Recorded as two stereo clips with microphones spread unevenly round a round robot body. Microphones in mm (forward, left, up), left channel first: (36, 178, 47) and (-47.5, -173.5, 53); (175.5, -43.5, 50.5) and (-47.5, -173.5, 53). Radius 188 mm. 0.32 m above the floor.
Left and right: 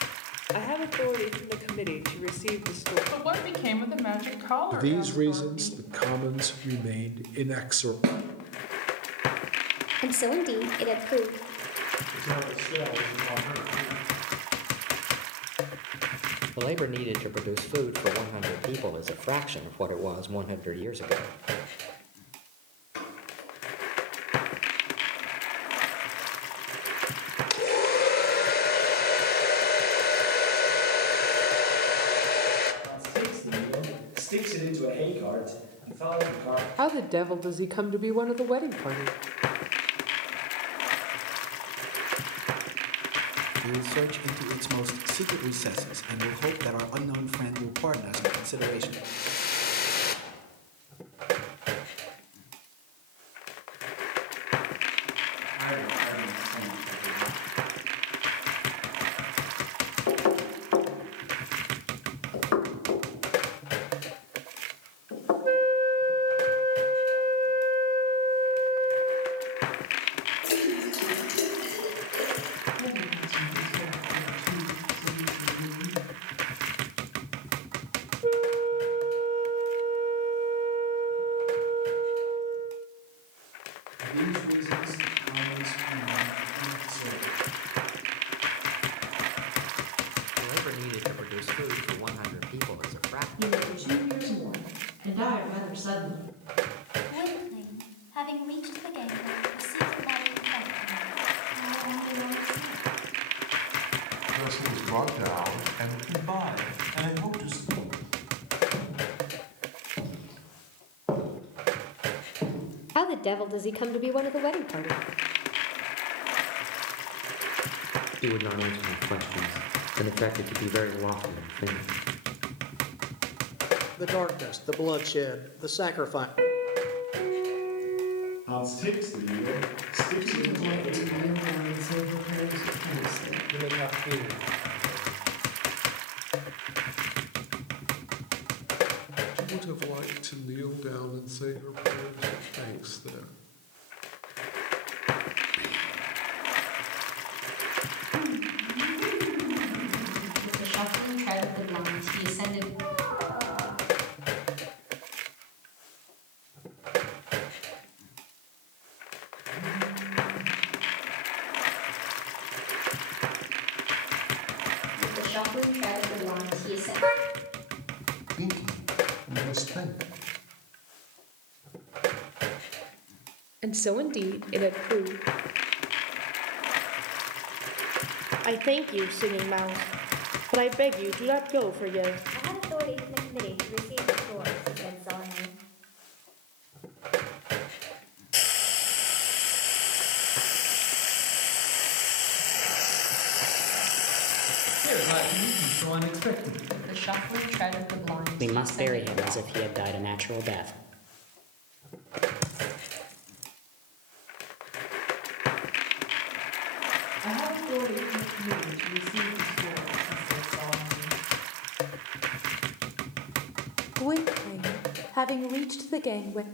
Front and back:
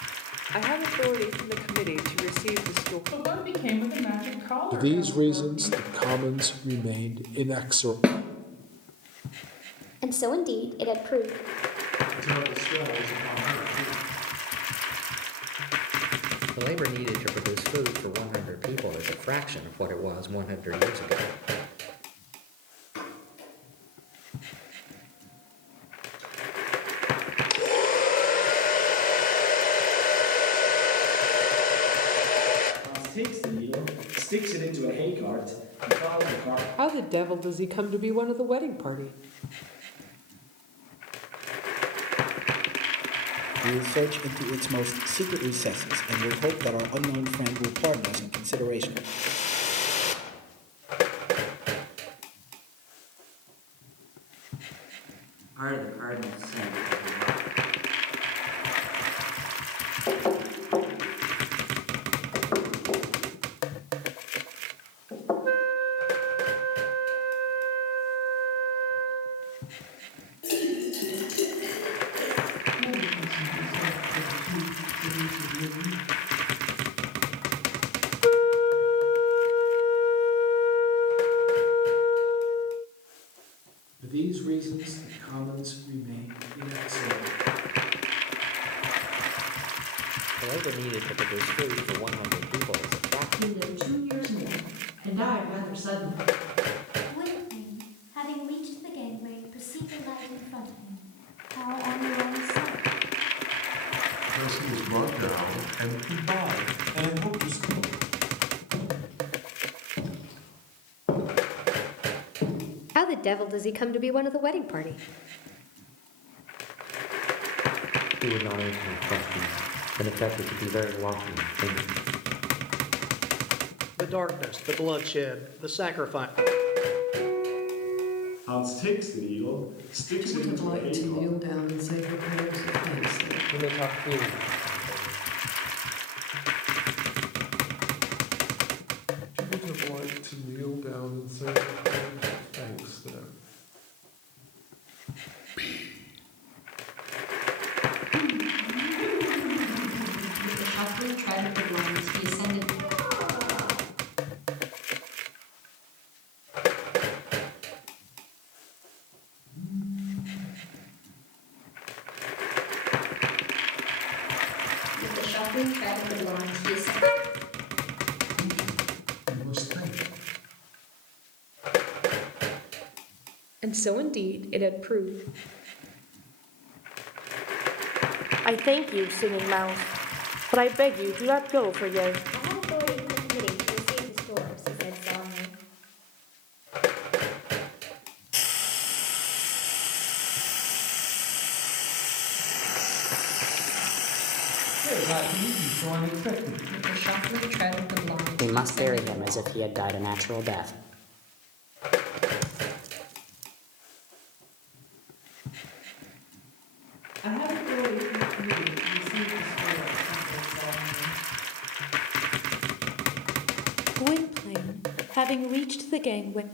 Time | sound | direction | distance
0.5 | a woman speaking | 20° left | 1.1 m
3.1 | a woman speaking | 90° left | 2.0 m
4.7 | a man speaking | 95° right | 0.9 m
8.0 | a snare drum | 65° right | 1.6 m
10.0 | a woman speaking | 80° left | 1.2 m
12.1 | a man speaking | straight ahead | 5 m
16.6 | a man speaking | 165° right | 1.0 m
22.9 | a pop | 65° left | 6 m
27.5 | a hair dryer | 40° left | 1.3 m
32.8 | a man speaking | 105° right | 8 m
36.8 | a woman speaking | 165° right | 0.8 m
43.6 | a man speaking | 95° right | 1.1 m
49.0 | a whoosh | 50° left | 1.2 m
55.6 | a man speaking | 120° right | 4.5 m
60.1 | knocking | 105° left | 1.6 m
65.4 | a flute | 170° right | 0.8 m
70.4 | a splash | 70° left | 5.5 m
72.8 | a woman speaking | 105° left | 4 m
78.2 | a flute | 35° right | 0.6 m
84.0 | a man speaking | 115° right | 5.5 m
90.4 | a man speaking | 95° right | 1.2 m
93.4 | a woman speaking | 145° right | 4 m
97.1 | a woman speaking | 80° left | 2.5 m
101.5 | a woman speaking | 35° right | 3 m
104.3 | a man speaking | 130° right | 1.9 m
106.1 | a man speaking | 90° right | 3 m
107.7 | footsteps | straight ahead | 7 m
113.0 | a woman speaking | 15° left | 0.9 m
118.2 | a man speaking | 95° left | 1.1 m
124.0 | a man speaking | 130° left | 0.9 m
126.4 | a piano | 140° right | 2 m
128.5 | a man speaking | 10° left | 5.5 m
130.2 | a woman speaking | 40° left | 3.5 m
133.5 | a man speaking | 40° right | 1.5 m
139.3 | a woman speaking | 110° left | 1.5 m
145.6 | whispering | 5° right | 1.5 m
148.1 | laughter | 35° right | 2.5 m
150.4 | a woman speaking | 135° right | 4 m
152.8 | a squeak | 125° right | 6 m
159.5 | a phone buzzing | 15° left | 6.5 m
165.0 | a woman speaking | 20° right | 8.5 m
167.0 | a car horn | 25° right | 8 m
168.4 | a man speaking | 175° left | 2 m
173.6 | a woman speaking | 150° right | 1.0 m
178.4 | a woman speaking | 80° right | 0.9 m
182.3 | a woman speaking | 15° right | 1.8 m
188.3 | frying | 65° left | 1.6 m
194.8 | a man speaking | 125° left | 1.6 m
196.7 | a woman speaking | 100° right | 2.5 m
198.4 | a man speaking | 100° right | 1.0 m
202.2 | a crack | 175° left | 0.6 m
207.2 | a woman speaking | 15° right | 9 m
214.0 | a woman speaking | 5° left | 0.9 m